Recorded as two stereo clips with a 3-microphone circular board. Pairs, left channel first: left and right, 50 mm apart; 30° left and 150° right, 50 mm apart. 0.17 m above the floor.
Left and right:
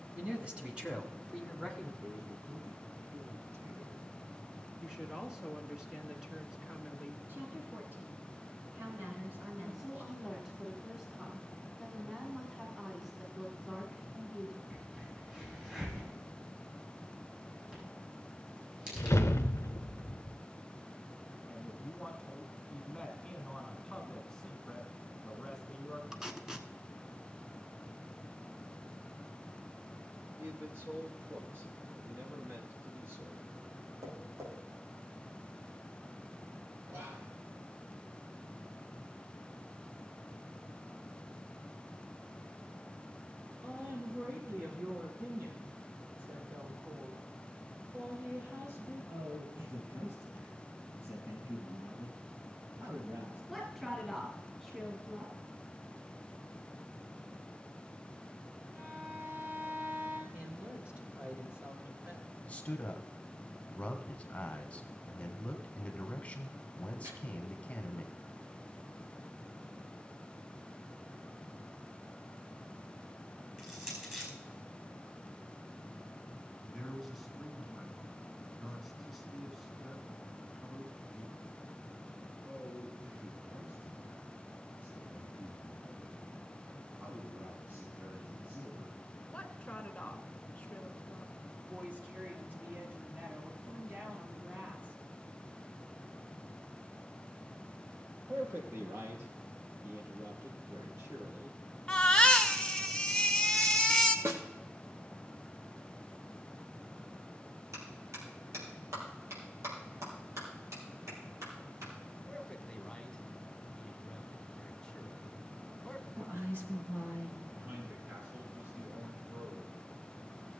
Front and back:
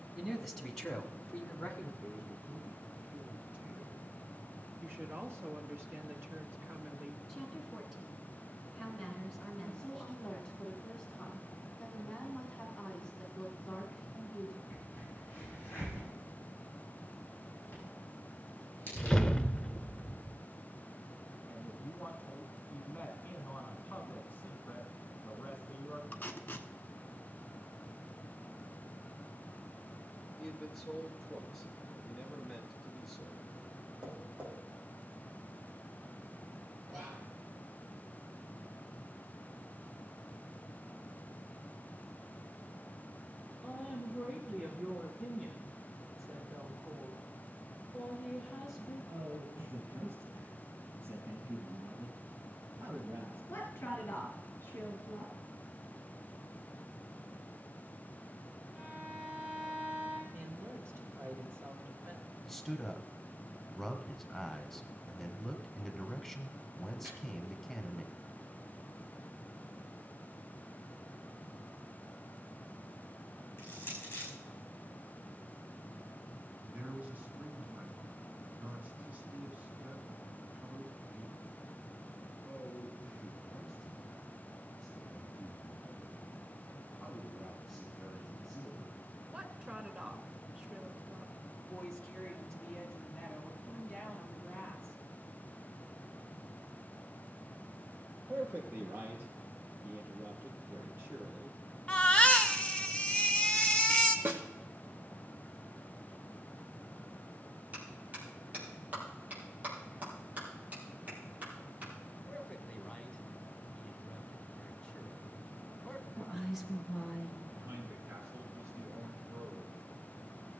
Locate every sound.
0.1 s a man speaking: 80° right, 1.7 m; by 1.9 s 15° right, 2 m
2.0 s a man speaking: 90° right, 3 m
4.8 s a woman speaking: 165° right, 1.8 m
7.3 s a woman speaking: 55° right, 1.8 m
9.6 s a woman speaking: 20° right, 1.5 m
14.7 s a crack: 25° right, 6 m
19.0 s a whoosh: 105° left, 0.7 m
21.5 s a man speaking: 20° left, 1.7 m
26.1 s tape being pulled: 15° right, 0.9 m
30.4 s a man speaking: 55° right, 2.5 m
34.0 s tapping: 85° right, 5 m
36.9 s whispering: 65° right, 3.5 m
43.6 s a woman speaking: 60° right, 5.5 m
49.1 s a man speaking: 135° right, 4 m
53.5 s a woman speaking: 5° right, 2.5 m
58.7 s a violin: 90° right, 7 m
60.3 s a woman speaking: 145° right, 3 m
62.4 s a man speaking: 110° left, 1.4 m
67.0 s chopping: 95° right, 2.5 m
73.6 s crushing: 15° right, 4 m
76.6 s a man speaking: straight behind, 1.8 m
82.5 s a man speaking: 55° right, 2.5 m
89.3 s a woman speaking: 150° left, 1.7 m
91.6 s a woman speaking: 40° right, 3 m
98.3 s a man speaking: 100° right, 4 m
101.9 s a baby crying: 45° left, 1.1 m
104.2 s a snare drum: 110° right, 2 m
107.7 s a clap: 95° right, 4.5 m
112.3 s a man speaking: 50° left, 1.1 m
116.2 s a woman speaking: 60° right, 2.5 m
117.5 s a man speaking: 120° right, 3 m